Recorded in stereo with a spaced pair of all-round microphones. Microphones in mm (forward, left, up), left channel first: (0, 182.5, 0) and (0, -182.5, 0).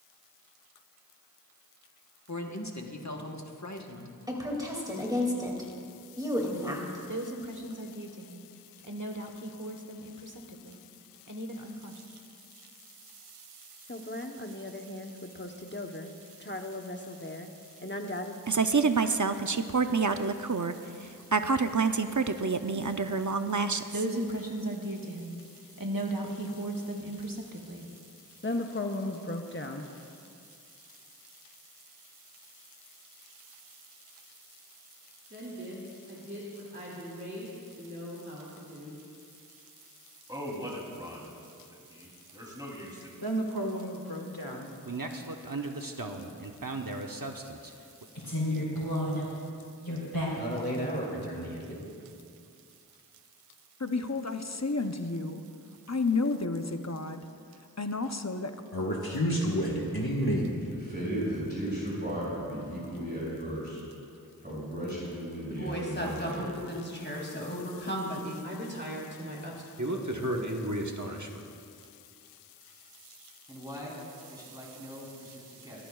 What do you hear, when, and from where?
2.3 s a man speaking: 50° left (ahead or behind), 1.2 m
4.3 s a woman speaking: 10° right (ahead or behind), 2.5 m
7.1 s a woman speaking: 55° right (ahead or behind), 1.3 m
13.9 s a woman speaking: 30° left (ahead or behind), 0.9 m
18.5 s a woman speaking: 55° right (ahead or behind), 0.5 m
23.9 s a woman speaking: 65° right (ahead or behind), 1.4 m
28.4 s a woman speaking: 35° left (ahead or behind), 0.6 m
35.3 s a woman speaking: 30° right (ahead or behind), 2 m
40.3 s a man speaking: 10° right (ahead or behind), 3 m
43.2 s a woman speaking: 70° left (ahead or behind), 1.6 m
44.9 s a man speaking: 65° right (ahead or behind), 0.8 m
48.1 s a woman speaking: 75° left (ahead or behind), 3.5 m
50.4 s a man speaking: 30° left (ahead or behind), 2.5 m
53.8 s a woman speaking: 45° left (ahead or behind), 0.7 m
58.7 s a man speaking: 85° left, 1.4 m
60.6 s a man speaking: 30° right (ahead or behind), 6 m
65.5 s a woman speaking: 30° left (ahead or behind), 2.5 m
68.4 s a woman speaking: 30° right (ahead or behind), 2.5 m
69.8 s a man speaking: 50° right (ahead or behind), 1.2 m
73.5 s a man speaking: 10° right (ahead or behind), 3.5 m